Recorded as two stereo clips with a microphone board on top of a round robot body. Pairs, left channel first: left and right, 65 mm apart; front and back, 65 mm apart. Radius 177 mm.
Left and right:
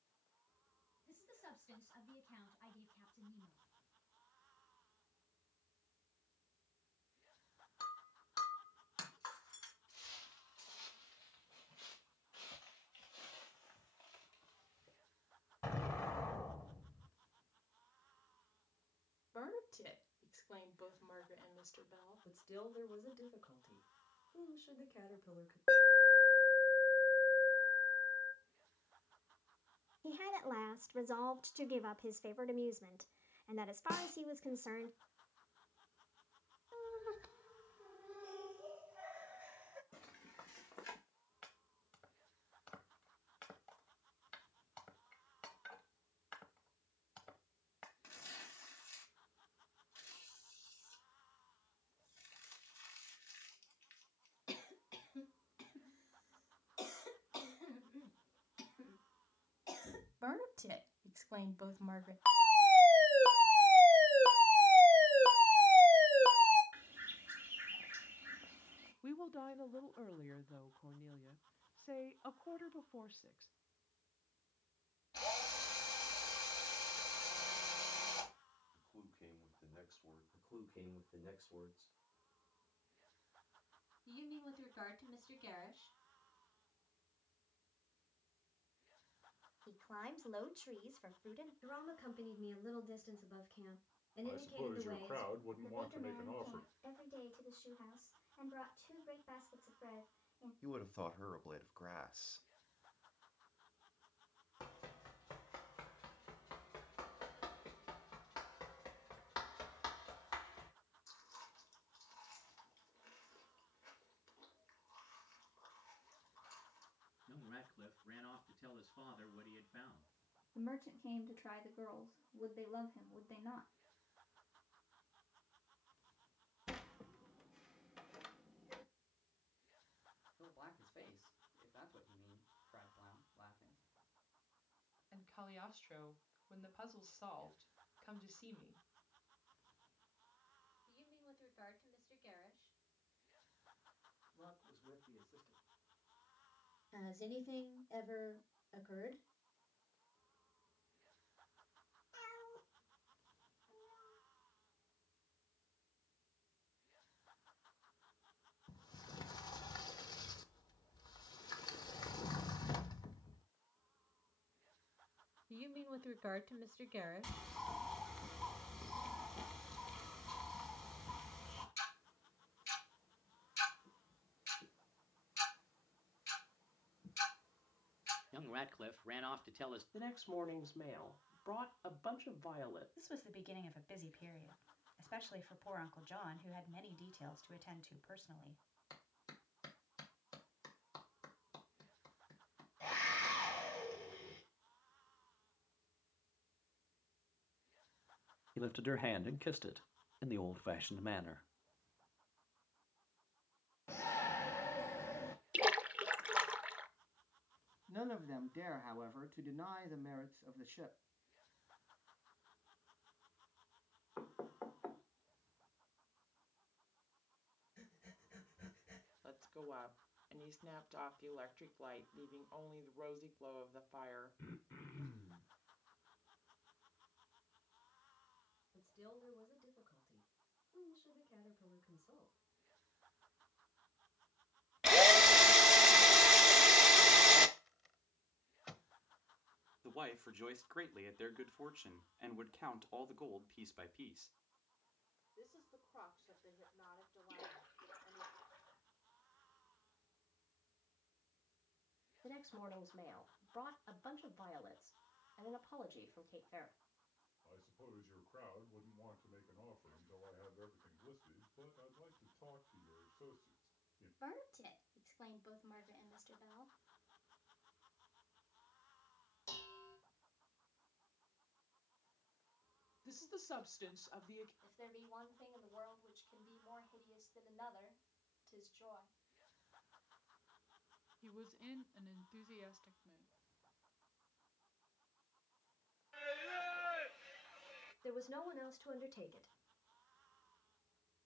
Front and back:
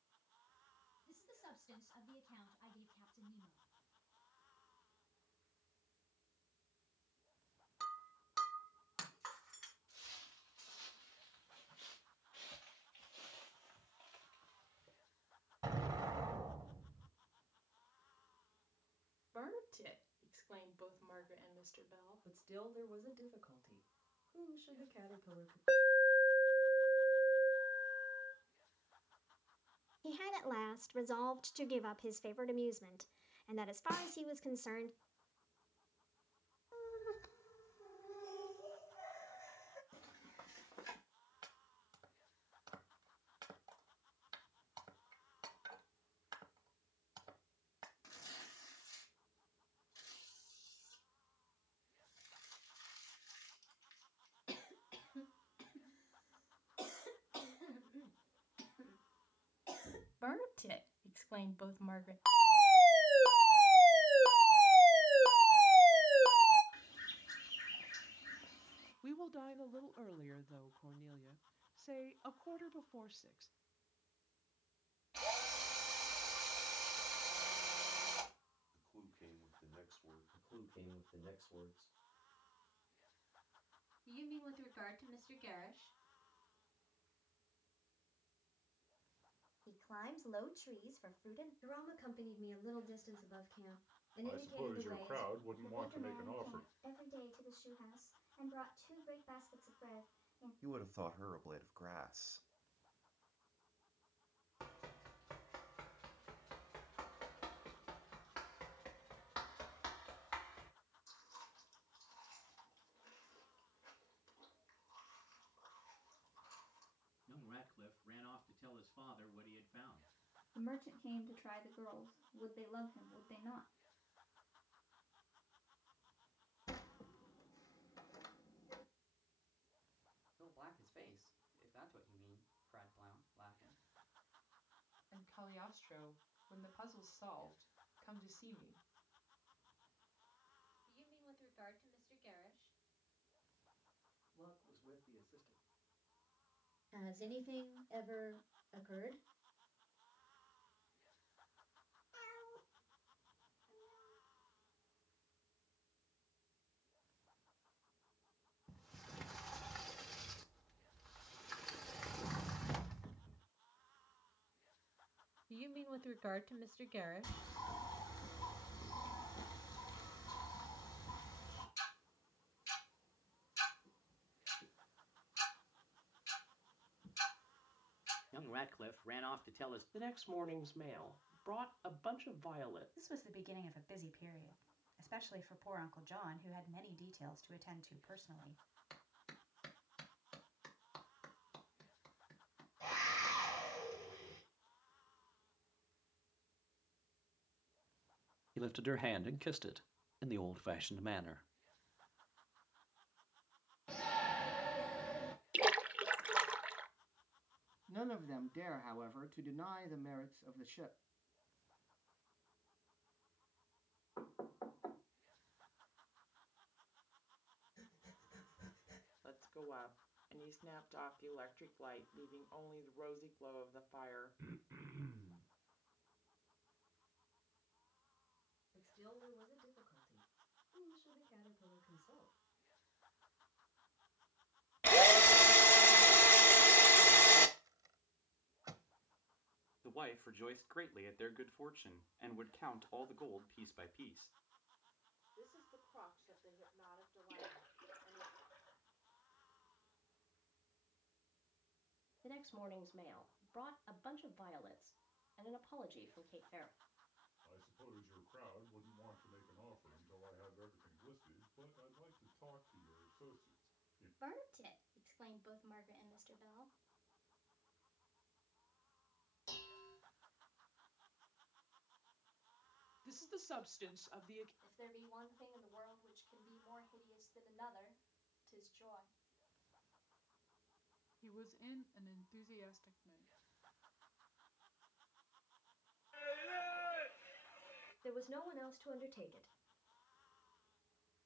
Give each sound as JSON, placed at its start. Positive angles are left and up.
{"t": 1.1, "sound": "a woman speaking", "azimuth_deg": 30, "distance_m": 4.5}
{"t": 7.8, "sound": "breaking glass", "azimuth_deg": 85, "distance_m": 2.0}
{"t": 9.9, "sound": "footsteps", "azimuth_deg": 55, "distance_m": 4.0}
{"t": 15.6, "sound": "an explosion", "azimuth_deg": 140, "distance_m": 1.1}
{"t": 19.3, "sound": "a woman speaking", "azimuth_deg": 120, "distance_m": 2.5}
{"t": 22.2, "sound": "a woman speaking", "azimuth_deg": 130, "distance_m": 1.9}
{"t": 25.7, "sound": "an alarm", "azimuth_deg": 115, "distance_m": 1.6}
{"t": 30.0, "sound": "a woman speaking", "azimuth_deg": -80, "distance_m": 0.9}
{"t": 33.9, "sound": "a snare drum", "azimuth_deg": 50, "distance_m": 1.1}
{"t": 36.7, "sound": "laughter", "azimuth_deg": -25, "distance_m": 1.2}
{"t": 39.9, "sound": "footsteps", "azimuth_deg": 25, "distance_m": 2.0}
{"t": 41.4, "sound": "chopping", "azimuth_deg": 165, "distance_m": 0.8}
{"t": 48.0, "sound": "tearing paper", "azimuth_deg": 35, "distance_m": 2.0}
{"t": 54.5, "sound": "a cough", "azimuth_deg": 60, "distance_m": 4.0}
{"t": 60.2, "sound": "a woman speaking", "azimuth_deg": -55, "distance_m": 1.2}
{"t": 62.2, "sound": "a fire alarm", "azimuth_deg": 80, "distance_m": 1.8}
{"t": 66.7, "sound": "a bird", "azimuth_deg": -30, "distance_m": 0.7}
{"t": 69.0, "sound": "a woman speaking", "azimuth_deg": 95, "distance_m": 0.7}
{"t": 75.1, "sound": "a drill", "azimuth_deg": 85, "distance_m": 2.5}
{"t": 78.7, "sound": "a man speaking", "azimuth_deg": 80, "distance_m": 3.0}
{"t": 80.3, "sound": "a man speaking", "azimuth_deg": 45, "distance_m": 3.5}
{"t": 84.1, "sound": "a woman speaking", "azimuth_deg": 65, "distance_m": 5.5}
{"t": 89.7, "sound": "a woman speaking", "azimuth_deg": 15, "distance_m": 1.8}
{"t": 91.6, "sound": "a woman speaking", "azimuth_deg": 30, "distance_m": 4.0}
{"t": 94.2, "sound": "a man speaking", "azimuth_deg": 120, "distance_m": 1.9}
{"t": 95.6, "sound": "a woman speaking", "azimuth_deg": 35, "distance_m": 3.0}
{"t": 100.6, "sound": "a man speaking", "azimuth_deg": 155, "distance_m": 1.0}
{"t": 104.6, "sound": "running footsteps", "azimuth_deg": 85, "distance_m": 1.5}
{"t": 111.1, "sound": "chewing", "azimuth_deg": 45, "distance_m": 3.0}
{"t": 117.3, "sound": "a man speaking", "azimuth_deg": 70, "distance_m": 5.0}
{"t": 120.5, "sound": "a woman speaking", "azimuth_deg": 55, "distance_m": 1.8}
{"t": 126.7, "sound": "a sliding door", "azimuth_deg": -10, "distance_m": 0.6}
{"t": 130.4, "sound": "a man speaking", "azimuth_deg": 95, "distance_m": 2.5}
{"t": 135.1, "sound": "a woman speaking", "azimuth_deg": 20, "distance_m": 2.0}
{"t": 140.9, "sound": "a woman speaking", "azimuth_deg": 80, "distance_m": 3.5}
{"t": 144.3, "sound": "a man speaking", "azimuth_deg": 60, "distance_m": 4.5}
{"t": 146.9, "sound": "a woman speaking", "azimuth_deg": 120, "distance_m": 2.0}
{"t": 152.1, "sound": "a cat meowing", "azimuth_deg": 55, "distance_m": 1.3}
{"t": 158.7, "sound": "a sliding door", "azimuth_deg": 90, "distance_m": 0.7}
{"t": 165.5, "sound": "a woman speaking", "azimuth_deg": -130, "distance_m": 0.9}
{"t": 167.2, "sound": "a bird", "azimuth_deg": 10, "distance_m": 1.8}
{"t": 171.8, "sound": "ticking", "azimuth_deg": 45, "distance_m": 4.0}
{"t": 178.3, "sound": "a man speaking", "azimuth_deg": -25, "distance_m": 1.1}
{"t": 179.9, "sound": "a woman speaking", "azimuth_deg": 100, "distance_m": 1.7}
{"t": 183.0, "sound": "a woman speaking", "azimuth_deg": 145, "distance_m": 1.5}
{"t": 188.9, "sound": "a clap", "azimuth_deg": 80, "distance_m": 2.0}
{"t": 192.8, "sound": "a scream", "azimuth_deg": 40, "distance_m": 5.0}
{"t": 198.6, "sound": "a man speaking", "azimuth_deg": 110, "distance_m": 0.8}
{"t": 203.9, "sound": "a shout", "azimuth_deg": 70, "distance_m": 1.0}
{"t": 205.5, "sound": "a splash", "azimuth_deg": -135, "distance_m": 0.7}
{"t": 207.9, "sound": "a man speaking", "azimuth_deg": -120, "distance_m": 1.2}
{"t": 214.2, "sound": "knocking", "azimuth_deg": 20, "distance_m": 1.5}
{"t": 217.8, "sound": "breathing", "azimuth_deg": 25, "distance_m": 3.5}
{"t": 219.2, "sound": "a woman speaking", "azimuth_deg": -15, "distance_m": 1.4}
{"t": 224.4, "sound": "throat clearing", "azimuth_deg": 130, "distance_m": 1.4}
{"t": 228.7, "sound": "a woman speaking", "azimuth_deg": 45, "distance_m": 5.0}
{"t": 234.8, "sound": "a drill", "azimuth_deg": -15, "distance_m": 1.3}
{"t": 237.6, "sound": "a rattle", "azimuth_deg": 175, "distance_m": 0.8}
{"t": 239.8, "sound": "a man speaking", "azimuth_deg": -25, "distance_m": 1.3}
{"t": 245.4, "sound": "a woman speaking", "azimuth_deg": 110, "distance_m": 2.5}
{"t": 247.3, "sound": "a splash", "azimuth_deg": 70, "distance_m": 5.0}
{"t": 252.2, "sound": "a woman speaking", "azimuth_deg": 60, "distance_m": 2.0}
{"t": 257.4, "sound": "a man speaking", "azimuth_deg": 70, "distance_m": 2.5}
{"t": 264.2, "sound": "a woman speaking", "azimuth_deg": 115, "distance_m": 2.0}
{"t": 269.5, "sound": "dishes clattering", "azimuth_deg": 45, "distance_m": 1.7}
{"t": 273.1, "sound": "a woman speaking", "azimuth_deg": 100, "distance_m": 1.6}
{"t": 274.6, "sound": "a woman speaking", "azimuth_deg": 55, "distance_m": 4.0}
{"t": 281.2, "sound": "a woman speaking", "azimuth_deg": -20, "distance_m": 1.1}
{"t": 286.1, "sound": "singing", "azimuth_deg": 0, "distance_m": 1.1}
{"t": 288.0, "sound": "a woman speaking", "azimuth_deg": 60, "distance_m": 2.0}